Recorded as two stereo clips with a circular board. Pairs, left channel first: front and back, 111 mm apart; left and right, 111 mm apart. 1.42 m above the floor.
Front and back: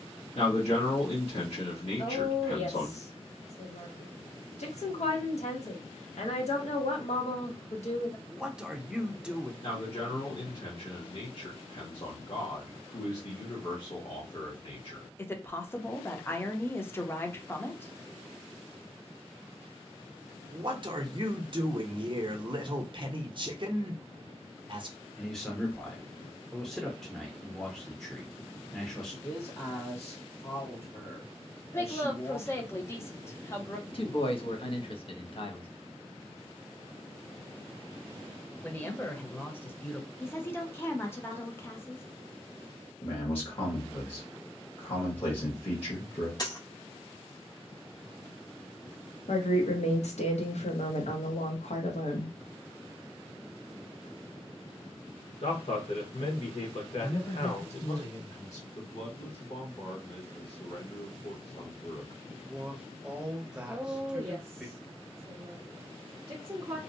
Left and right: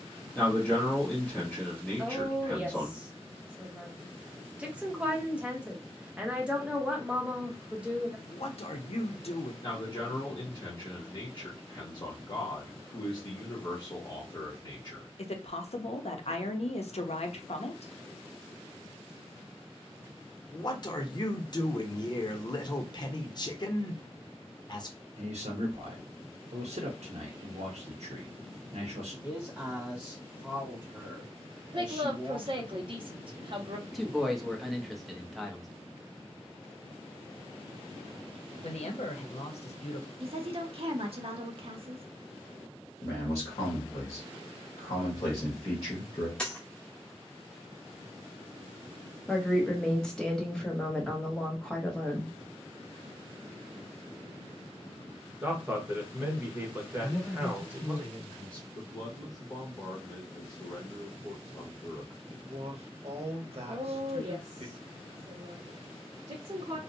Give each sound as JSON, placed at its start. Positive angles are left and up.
{"t": 0.3, "sound": "a man speaking", "azimuth_deg": 20, "distance_m": 0.9}
{"t": 2.0, "sound": "a woman speaking", "azimuth_deg": -10, "distance_m": 0.9}
{"t": 8.3, "sound": "a man speaking", "azimuth_deg": 100, "distance_m": 0.6}
{"t": 9.6, "sound": "a man speaking", "azimuth_deg": 45, "distance_m": 0.9}
{"t": 15.2, "sound": "a woman speaking", "azimuth_deg": 70, "distance_m": 0.6}
{"t": 20.5, "sound": "a man speaking", "azimuth_deg": 140, "distance_m": 0.6}
{"t": 25.2, "sound": "a man speaking", "azimuth_deg": -90, "distance_m": 0.7}
{"t": 29.2, "sound": "a man speaking", "azimuth_deg": -15, "distance_m": 1.3}
{"t": 31.7, "sound": "a woman speaking", "azimuth_deg": -60, "distance_m": 0.6}
{"t": 33.9, "sound": "a man speaking", "azimuth_deg": 0, "distance_m": 0.6}
{"t": 38.6, "sound": "a man speaking", "azimuth_deg": 75, "distance_m": 0.8}
{"t": 40.2, "sound": "a woman speaking", "azimuth_deg": -65, "distance_m": 0.7}
{"t": 43.0, "sound": "a man speaking", "azimuth_deg": 40, "distance_m": 1.1}
{"t": 46.4, "sound": "a dropped coin", "azimuth_deg": 15, "distance_m": 0.9}
{"t": 49.3, "sound": "a woman speaking", "azimuth_deg": 5, "distance_m": 0.8}
{"t": 55.4, "sound": "a man speaking", "azimuth_deg": -15, "distance_m": 1.0}
{"t": 57.0, "sound": "a man speaking", "azimuth_deg": 10, "distance_m": 1.6}
{"t": 58.8, "sound": "a man speaking", "azimuth_deg": 35, "distance_m": 1.2}
{"t": 62.3, "sound": "a man speaking", "azimuth_deg": -100, "distance_m": 0.9}
{"t": 63.7, "sound": "a woman speaking", "azimuth_deg": -125, "distance_m": 0.5}